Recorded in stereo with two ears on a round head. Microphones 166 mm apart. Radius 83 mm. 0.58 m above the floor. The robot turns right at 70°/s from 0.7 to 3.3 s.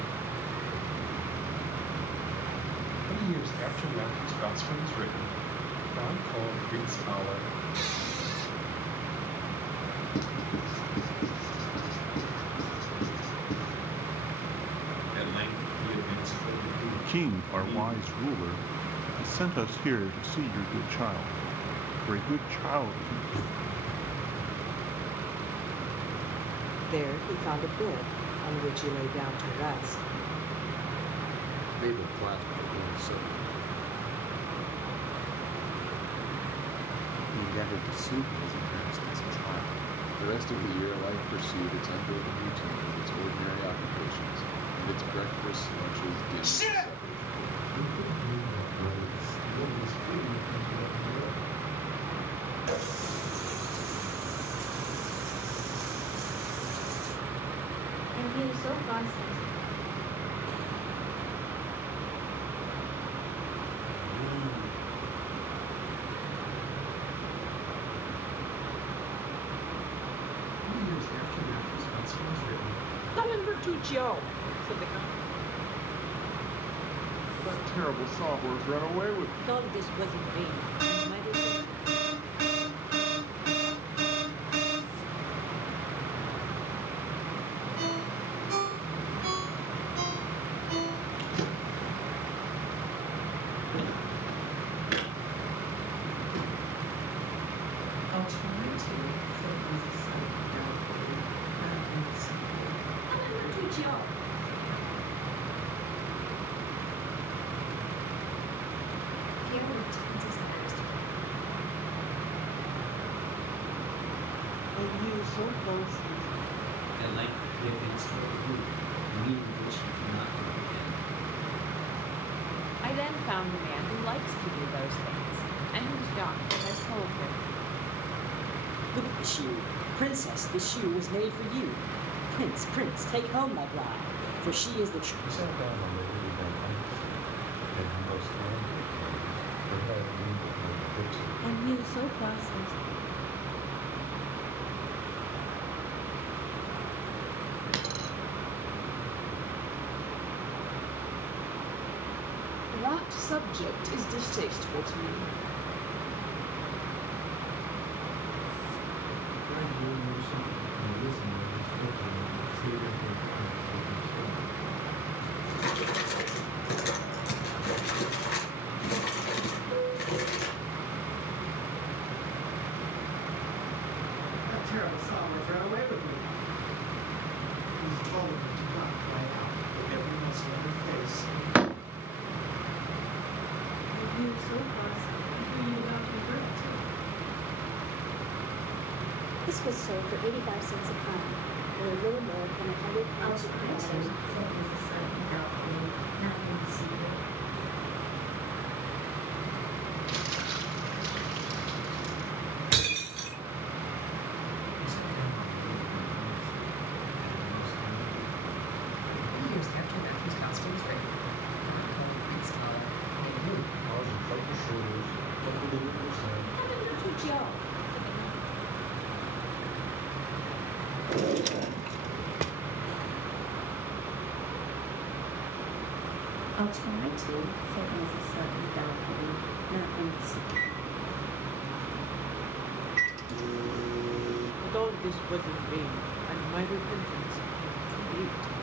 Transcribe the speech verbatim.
Twenty years after Matthew's Gospel was written, God called a Greek scholar at length the events of the King, our wise ruler, has sent us here to see your good child, for a good child keeps. There he found a bed on which he lay down to rest. David clasped it and said, He endeavored to soothe me as he nursed as his child. The rest of the year, life pursued its unbroken routine with its ordinary occupations, and its breakfasts, lunches, dinners, et cetera. And he was so fascinated. Helen Bertuccio, said the Count. That terrible Sawhorse ran away with me. All this was in vain. I'll try to, said Missus Sutton doubtfully, back in the subway. Helen Bertuccio! Gail looked to Princess Iris. And you so fascinated. At length he advanced toward the group, a meeting which he could not comprehend. I then found a man who likes to do those things, and whose doctor has told him. Look at the shoe. Princess, the shoe was made for you. Prince, prince, take home my bride, for she is the true. He sat down on the lily bank and the most languid hands, her head leaned upon the pixel. And you so processed. That subject is distasteful to me. That terrible Sawhorse ran away with me. Miss Oliver did not cry out, but every muscle in her face. And you so fast, I hear you about your birth too. This was sold for eighty-five cents a pound, or a little more than a hundred pounds of dollars. Said Missus Sutton doubtfully, not in the secret. Years after Matthew's Gospel was written, God called a Greek scholar named Luke. Paused and felt his shoulders, buckled it in his hand. Helen Bertuccio! I'll try to, said Missus Sutton doubtfully, not innocently. But all this was in vain, and my repentance came too late.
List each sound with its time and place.
3.1 s a man speaking: 5° left (ahead or behind), 3 m; by 7.5 s 5° right (ahead or behind), 3 m
7.7 s a cupboard door: 85° right, 9.5 m
10.2 s writing: 55° left (ahead or behind), 2 m
15.1 s a man speaking: 80° right, 8 m
16.9 s a man speaking: 10° right (ahead or behind), 0.6 m
23.3 s a bird: 35° left (ahead or behind), 3.5 m
26.9 s a woman speaking: 5° right (ahead or behind), 1.7 m
31.8 s a man speaking: 60° right (ahead or behind), 1.2 m
37.3 s a man speaking: 15° left (ahead or behind), 1.0 m
40.2 s a man speaking: 20° left (ahead or behind), 0.9 m
46.4 s a shout: 50° left (ahead or behind), 1.3 m
47.8 s a man speaking: 75° right (ahead or behind), 5.5 m
49.5 s a man speaking: 75° right (ahead or behind), 5.5 m
52.7 s a running tap: 80° right, 9.5 m
58.1 s a woman speaking: 5° right (ahead or behind), 3.5 m
64.0 s a man speaking: 70° right (ahead or behind), 2 m
70.7 s a man speaking: 75° right (ahead or behind), 8.5 m
73.2 s a woman speaking: 5° left (ahead or behind), 1.6 m
77.5 s a man speaking: 5° left (ahead or behind), 1.5 m
79.4 s a woman speaking: 35° right (ahead or behind), 1.4 m
80.8 s an alarm: 80° right, 9 m
87.8 s a ringtone: 75° right (ahead or behind), 8 m
91.2 s a drawer: 80° right, 5.5 m
98.1 s a woman speaking: 50° right (ahead or behind), 4.5 m
103.1 s a woman speaking: 65° right (ahead or behind), 6 m
109.4 s a woman speaking: 70° left (ahead or behind), 3.5 m
114.8 s a woman speaking: 35° left (ahead or behind), 1.7 m
117.0 s a man speaking: 65° right (ahead or behind), 8.5 m
122.8 s a woman speaking: 5° left (ahead or behind), 1.4 m
126.5 s a dropped coin: 70° right (ahead or behind), 7.5 m
128.9 s a man speaking: 30° right (ahead or behind), 1.6 m
135.2 s a man speaking: 45° right (ahead or behind), 2.5 m
141.4 s a woman speaking: 30° left (ahead or behind), 1.1 m
147.7 s a dropped coin: 60° right (ahead or behind), 1.1 m
152.7 s a woman speaking: 25° right (ahead or behind), 1.3 m
159.5 s a man speaking: 80° right, 7.5 m
165.2 s a drawer: 55° left (ahead or behind), 3 m
169.7 s a piano: 75° right (ahead or behind), 3.5 m
174.5 s a man speaking: 70° right (ahead or behind), 8 m
177.8 s a man speaking: 85° right, 7.5 m
181.6 s a door slam: 10° right (ahead or behind), 0.6 m
183.9 s a woman speaking: 60° left (ahead or behind), 2.5 m
185.3 s a woman speaking: 60° right (ahead or behind), 6 m
189.5 s a woman speaking: 30° right (ahead or behind), 2 m
193.2 s a woman speaking: 80° right, 7 m
200.1 s crumpling: 60° right (ahead or behind), 5.5 m
202.7 s breaking glass: 75° right (ahead or behind), 5 m
204.8 s a man speaking: 65° right (ahead or behind), 5.5 m
209.3 s a man speaking: 65° left (ahead or behind), 3.5 m
213.9 s a man speaking: 35° right (ahead or behind), 3 m
216.6 s a woman speaking: 40° left (ahead or behind), 3.5 m
221.1 s a drawer: 35° right (ahead or behind), 0.6 m
226.6 s a woman speaking: 40° right (ahead or behind), 1.6 m
230.5 s a microwave: 35° right (ahead or behind), 0.7 m
234.6 s a woman speaking: 5° right (ahead or behind), 1.3 m